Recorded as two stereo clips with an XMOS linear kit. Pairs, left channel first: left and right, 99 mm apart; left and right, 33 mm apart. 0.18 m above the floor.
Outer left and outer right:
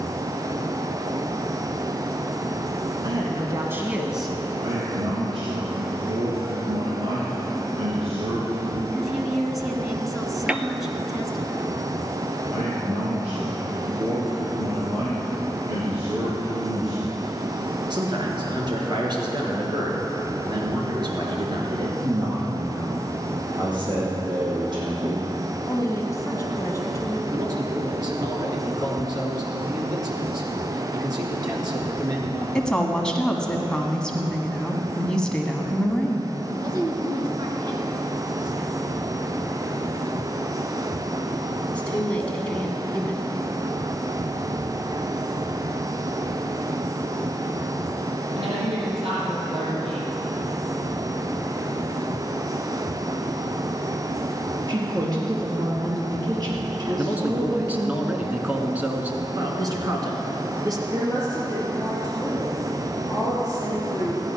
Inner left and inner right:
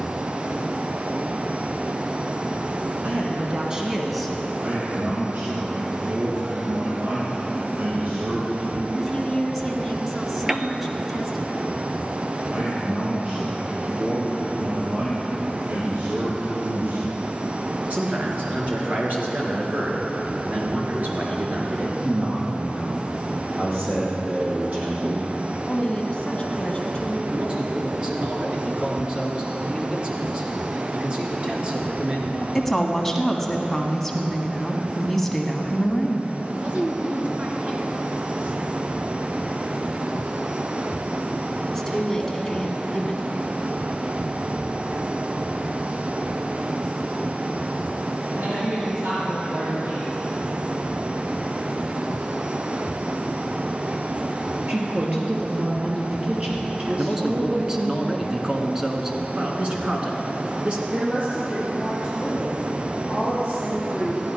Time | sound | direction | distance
3.0 | a man speaking | 45° right (ahead or behind) | 1.6 m
4.6 | a man speaking | 70° right (ahead or behind) | 4.5 m
8.9 | a woman speaking | centre (ahead or behind) | 1.7 m
10.5 | a piano | 10° right (ahead or behind) | 0.7 m
12.5 | a man speaking | 70° right (ahead or behind) | 4 m
17.9 | a man speaking | 50° right (ahead or behind) | 3.5 m
22.0 | a man speaking | 50° right (ahead or behind) | 6 m
25.6 | a woman speaking | 30° left (ahead or behind) | 1.7 m
27.3 | a man speaking | 40° right (ahead or behind) | 3 m
32.5 | a woman speaking | 10° left (ahead or behind) | 1.5 m
36.5 | a woman speaking | 45° right (ahead or behind) | 2.5 m
41.7 | a woman speaking | 15° left (ahead or behind) | 1.8 m
48.4 | a woman speaking | 75° right (ahead or behind) | 4.5 m
54.7 | a woman speaking | 40° right (ahead or behind) | 4.5 m
57.0 | a man speaking | 15° right (ahead or behind) | 1.5 m
59.3 | a man speaking | 40° right (ahead or behind) | 2.5 m
60.9 | a woman speaking | 35° right (ahead or behind) | 3 m